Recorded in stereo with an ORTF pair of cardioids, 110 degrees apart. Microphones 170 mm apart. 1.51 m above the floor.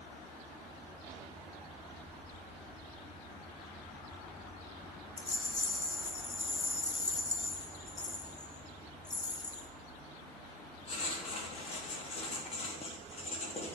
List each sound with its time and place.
5.2 s a rattle: 25° left, 0.8 m
10.9 s writing: 35° left, 1.2 m